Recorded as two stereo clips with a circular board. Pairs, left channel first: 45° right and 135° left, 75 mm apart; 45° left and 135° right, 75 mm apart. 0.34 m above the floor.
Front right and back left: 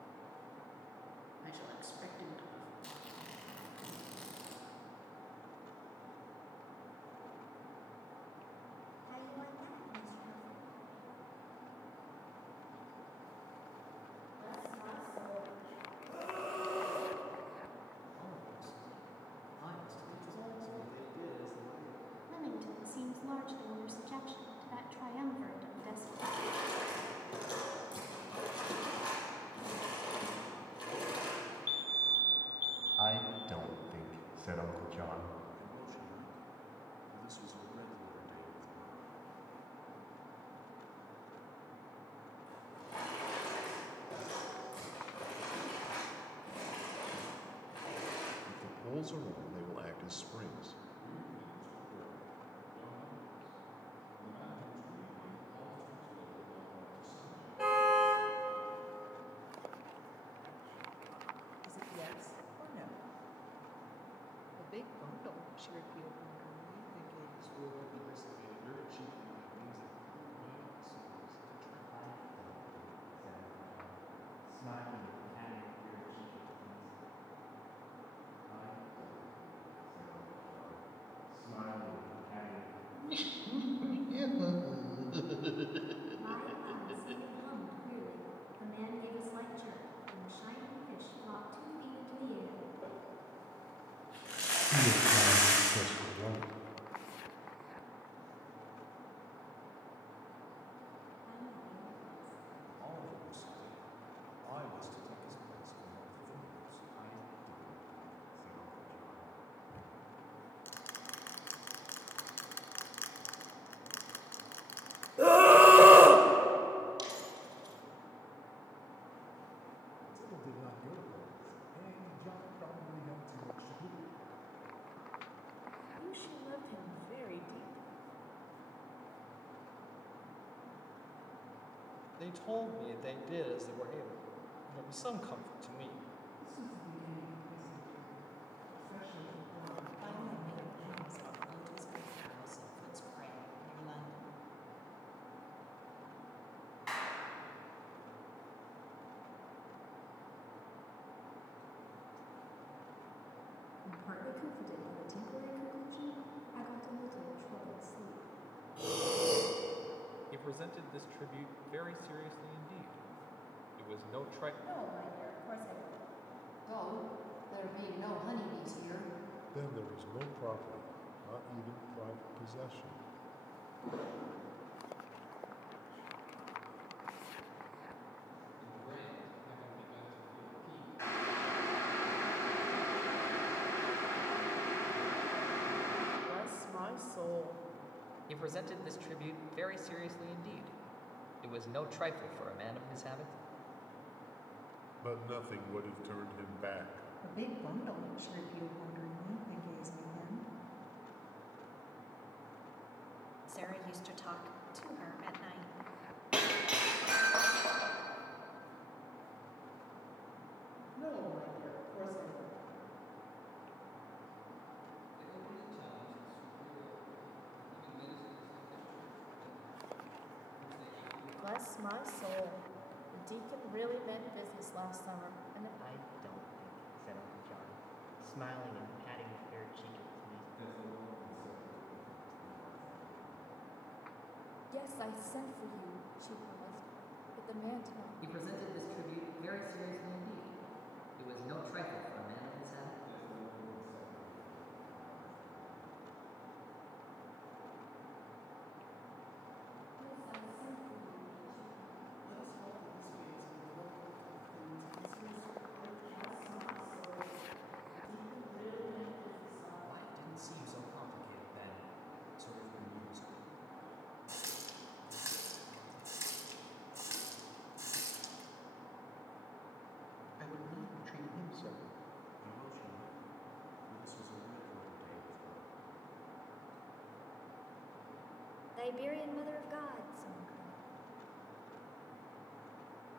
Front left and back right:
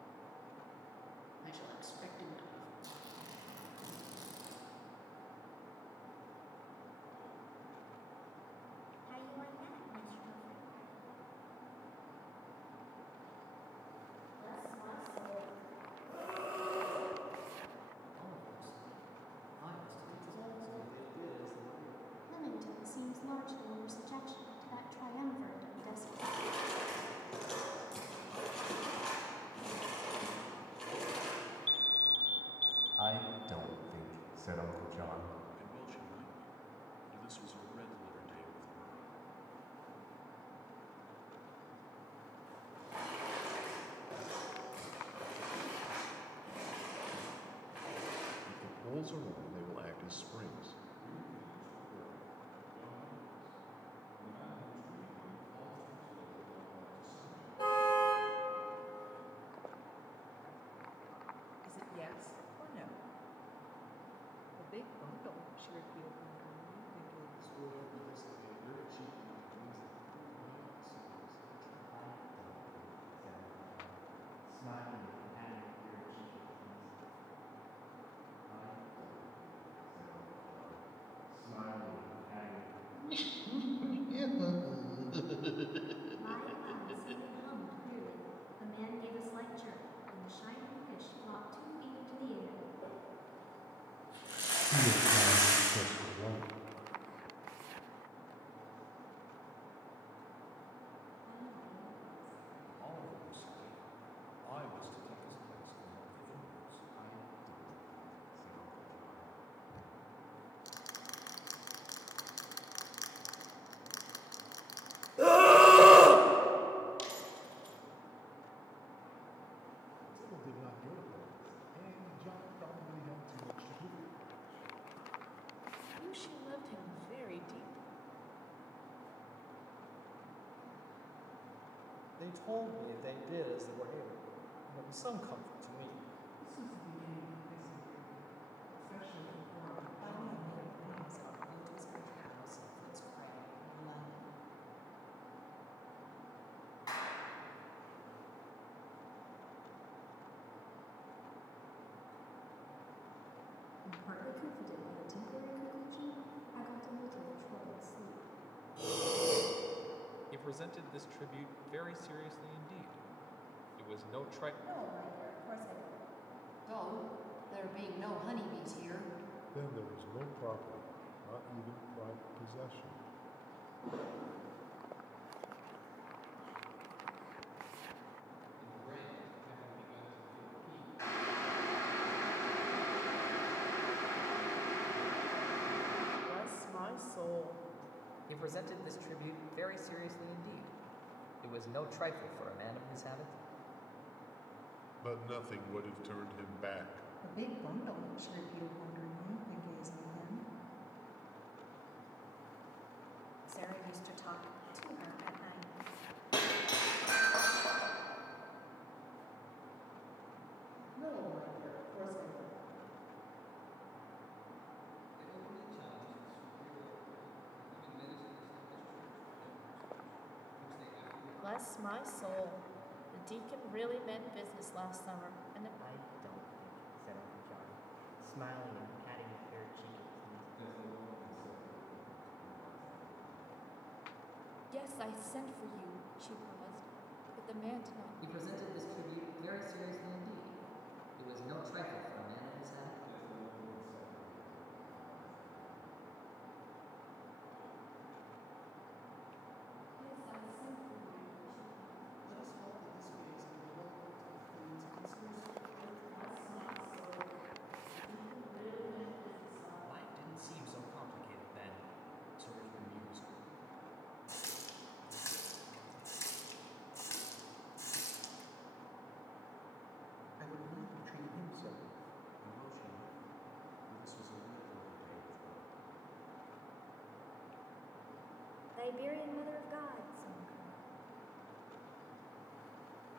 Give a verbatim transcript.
I shall expect enough. How do you like that, Mister Humphrey? That's possible. Leamington seems largely under subjection to that triumvirate of despots. I don't think, said Uncle John. I will you not. This was a red letter day with me. If the poles are warm, they will act as springs. Is it yes or no? A big bundle, she repeated wonderingly, thinking. Smiling and handing her cheek. Smiling and handing My eyes hummed wearily. The man gave a slight jerk, and the shining fish flopped two feet into the air. He was trying to catch the light. All of them say I was to take his place in one of the fingers. I didn't, said Uncle John. Still did not go to work, and John probably had too much to do. Oh, she loved him very deeply. They told me they did as they were able. And it was some comfort to me. This is the beginning, isn't it? Especially for I don't know what things of Lotus Big House in Footscray in London. And partly comforted by the temporary conclusion, I got a little troubled sleep. He presented this tribute very seriously indeed. It was no trite. No, my dear, of course I don't. Well, there being no honeybees here. Then there was no property, not even private possession. Bless my soul. He presented this tribute very seriously indeed. It was no trifle for a man of his habit. But nothing would have turned him back. A big bundle, she repeated wonderingly and gazing at him. Sarah used to talk to her at night. No, my dear, of course I don't. Bless my soul. The deacon really meant business last summer, and the I don't think, said Uncle John, smiling and patting the fair cheek of his Yes, I sent for you, she promised, but the man did not. He presented this tribute very seriously indeed. It was no trifle for a man of his habit. Liberian Mother of God, someone cried.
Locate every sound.
1.4 s a woman speaking: 75° left, 4 m
2.8 s tearing paper: 115° right, 3 m
9.1 s a woman speaking: 15° right, 2 m
14.4 s a woman speaking: 65° left, 6 m
16.1 s a scream: 65° right, 6 m
18.1 s a man speaking: 75° right, 2.5 m
20.1 s a man speaking: straight ahead, 2.5 m
22.3 s a woman speaking: 70° left, 2 m
25.8 s a drawer: 35° right, 5.5 m
31.7 s a fire alarm: 115° left, 2 m
33.0 s a man speaking: 155° right, 2.0 m
35.6 s a man speaking: 130° left, 1.8 m
42.5 s a drawer: 60° right, 7.5 m
48.5 s a man speaking: 160° right, 1.1 m
51.0 s a man speaking: 55° right, 5.5 m
57.6 s a car horn: 55° left, 3.5 m
61.6 s a woman speaking: 120° left, 1.6 m
64.6 s a woman speaking: 35° left, 0.9 m
67.4 s a man speaking: 55° left, 3 m
71.9 s a man speaking: straight ahead, 2.5 m
78.5 s a man speaking: 60° right, 6 m
82.9 s laughter: 100° left, 1.4 m
86.2 s a woman speaking: 80° left, 4 m
92.8 s crumpling: 30° left, 4.5 m
94.7 s a man speaking: 55° left, 1.3 m
101.2 s a woman speaking: 100° right, 2.5 m
102.7 s a man speaking: 100° left, 2.5 m
107.0 s a man speaking: 10° left, 2 m
109.7 s ticking: 15° left, 0.8 m
115.2 s a scream: 160° left, 1.1 m
117.0 s a dropped coin: 110° left, 3 m
120.2 s a man speaking: 70° right, 1.3 m
125.8 s a woman speaking: 45° right, 1.1 m
132.2 s a man speaking: 125° right, 1.1 m
136.4 s a woman speaking: 100° left, 3 m
140.0 s a woman speaking: 40° left, 2.5 m
146.9 s a clap: 40° left, 2.5 m
153.8 s a woman speaking: 5° left, 2.5 m
158.8 s breathing: 60° left, 6 m
160.3 s a man speaking: 145° left, 0.9 m
164.6 s a woman speaking: 95° right, 2.5 m
166.7 s a woman speaking: 45° right, 1.7 m
169.5 s a man speaking: 45° left, 1.0 m
173.8 s a thud: 40° right, 5.5 m
178.6 s a man speaking: 60° right, 6.5 m
181.0 s boiling: straight ahead, 2.5 m
186.3 s a woman speaking: 85° left, 1.0 m
188.3 s a man speaking: 60° left, 1.1 m
195.0 s a man speaking: 125° left, 1.0 m
197.2 s a woman speaking: 5° left, 1.8 m
203.5 s a woman speaking: 45° left, 1.6 m
206.3 s breaking glass: 60° left, 3 m
211.0 s a woman speaking: 85° right, 4.5 m
215.2 s a man speaking: 55° right, 6.5 m
221.4 s a woman speaking: 135° left, 1.1 m
225.8 s a man speaking: 115° right, 1.0 m
230.6 s a man speaking: 15° left, 5.5 m
234.7 s a woman speaking: 50° right, 1.2 m
238.2 s a man speaking: 105° right, 4 m
243.1 s a man speaking: 5° right, 7.5 m
250.0 s a woman speaking: 40° right, 3 m
252.2 s a man speaking: 15° left, 3 m
256.1 s a woman speaking: 70° right, 7.5 m
259.9 s a man speaking: 150° left, 2.0 m
264.3 s a running tap: 90° left, 1.3 m
270.4 s a man speaking: 115° right, 1.7 m
272.4 s a man speaking: 5° left, 3 m
278.8 s a woman speaking: 135° right, 1.0 m